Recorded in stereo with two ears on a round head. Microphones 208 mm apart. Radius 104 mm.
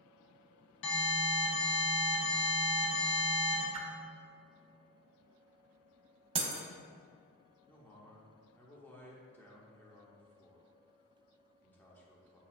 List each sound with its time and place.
0.8 s an alarm: 60° left (ahead or behind), 2 m
3.7 s a whoosh: 70° right (ahead or behind), 0.8 m
6.3 s breaking glass: 25° right (ahead or behind), 0.8 m
7.7 s a man speaking: 10° left (ahead or behind), 1.0 m